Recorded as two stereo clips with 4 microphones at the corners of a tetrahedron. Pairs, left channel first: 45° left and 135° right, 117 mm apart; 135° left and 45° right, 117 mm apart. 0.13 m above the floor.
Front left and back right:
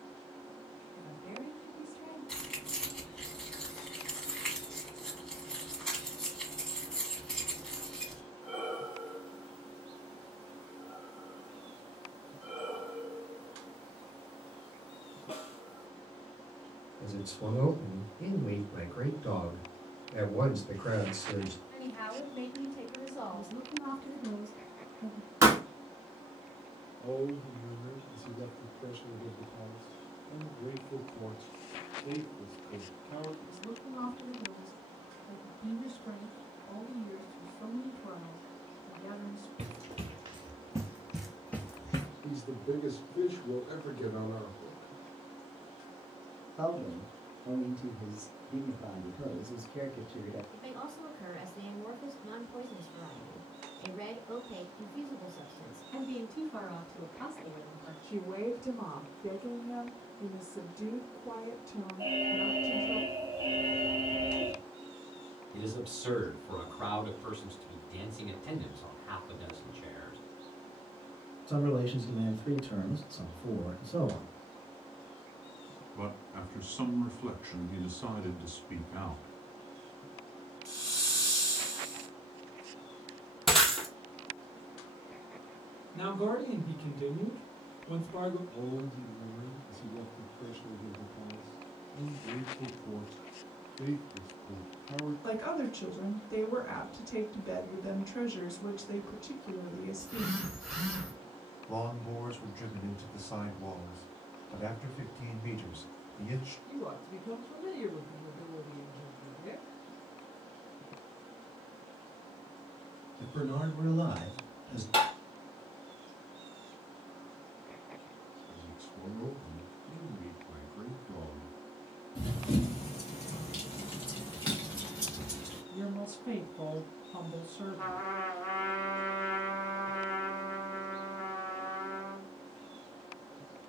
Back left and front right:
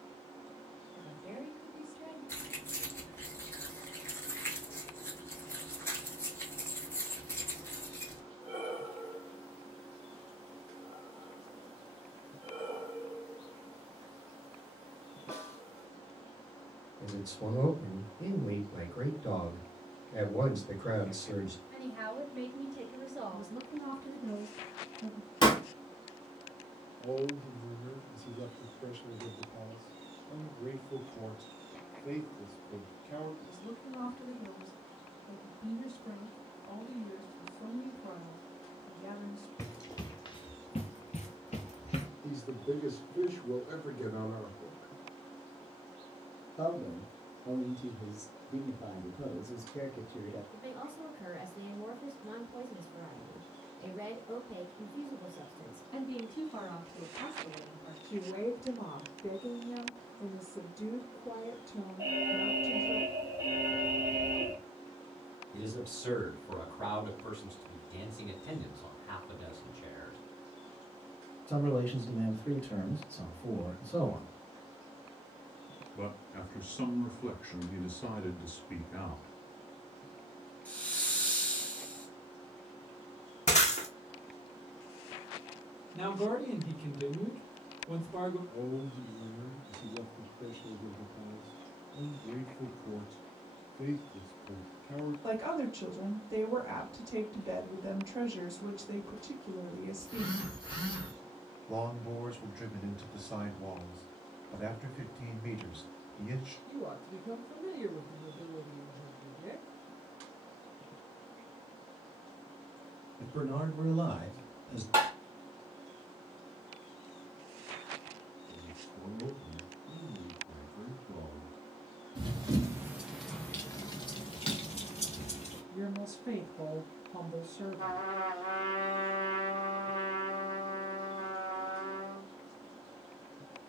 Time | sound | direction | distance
0.9 | a woman speaking | 45° left | 2.0 m
2.3 | keys jangling | 120° left | 0.7 m
8.4 | breathing | 150° left | 1.8 m
15.3 | a snare drum | 70° left | 0.8 m
17.0 | a man speaking | 95° left | 1.7 m
21.7 | a woman speaking | 30° left | 1.0 m
23.3 | a woman speaking | 70° right | 1.1 m
25.4 | a pop | 165° left | 0.6 m
27.0 | a man speaking | 40° left | 1.6 m
33.4 | a woman speaking | 55° left | 2 m
39.6 | running footsteps | 160° right | 0.9 m
42.2 | a man speaking | 40° left | 1.8 m
46.6 | a man speaking | 155° left | 1.2 m
50.5 | a woman speaking | 15° right | 1.1 m
55.9 | a woman speaking | 125° left | 1.7 m
58.0 | a woman speaking | 90° left | 1.3 m
62.0 | an alarm | 15° left | 1.3 m
65.5 | a man speaking | 145° left | 1.8 m
71.5 | a man speaking | 65° left | 1.6 m
76.0 | a man speaking | 175° right | 1.1 m
80.7 | a hiss | 70° left | 1.0 m
83.5 | breaking glass | 130° left | 0.8 m
85.9 | a man speaking | 40° left | 1.8 m
88.5 | a man speaking | 40° left | 1.7 m
95.2 | a woman speaking | 5° left | 1.5 m
100.0 | a phone buzzing | 135° left | 1.0 m
101.7 | a man speaking | 30° left | 1.1 m
106.7 | a woman speaking | 70° right | 1.1 m
113.2 | a man speaking | 25° left | 2 m
114.9 | tapping | 20° left | 1.3 m
118.5 | a man speaking | 55° right | 1.4 m
122.2 | running footsteps | 5° left | 0.8 m
125.7 | a woman speaking | 80° right | 1.3 m
127.8 | a trumpet | 15° right | 1.2 m